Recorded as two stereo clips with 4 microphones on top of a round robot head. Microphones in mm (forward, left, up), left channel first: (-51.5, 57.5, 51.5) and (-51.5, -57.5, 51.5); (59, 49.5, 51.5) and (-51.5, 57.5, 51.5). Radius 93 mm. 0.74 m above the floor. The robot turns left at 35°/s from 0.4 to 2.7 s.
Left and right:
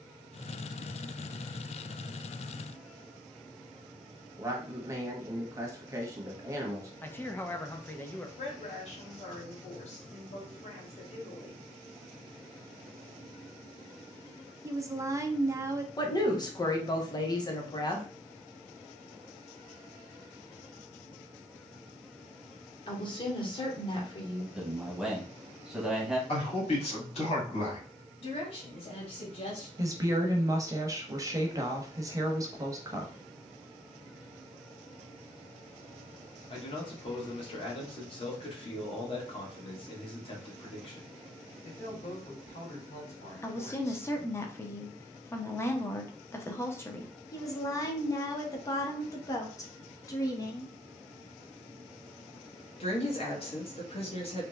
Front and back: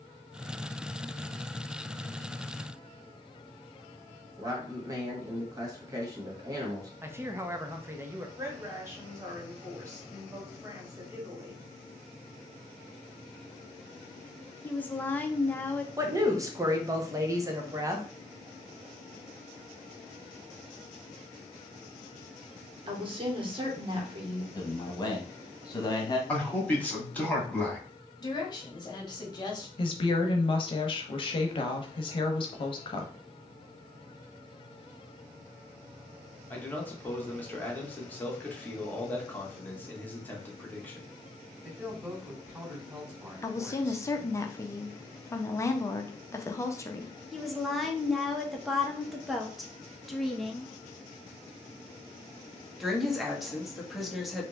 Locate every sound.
4.4 s a man speaking: 140° right, 1.5 m
7.0 s a man speaking: 140° left, 0.8 m
8.4 s a woman speaking: 110° left, 2.5 m
14.6 s a woman speaking: 65° right, 0.6 m
16.0 s a woman speaking: 130° left, 1.2 m
22.9 s a woman speaking: 135° left, 1.8 m
24.6 s a man speaking: 10° right, 1.3 m
26.3 s a man speaking: 70° left, 2.5 m
28.2 s a woman speaking: 45° left, 1.8 m
29.8 s a woman speaking: 35° right, 0.9 m
36.5 s a man speaking: 70° left, 1.7 m
41.6 s a man speaking: 100° left, 2.5 m
43.4 s a woman speaking: 40° left, 0.8 m
47.3 s a woman speaking: 85° left, 1.0 m
52.8 s a woman speaking: 90° left, 1.5 m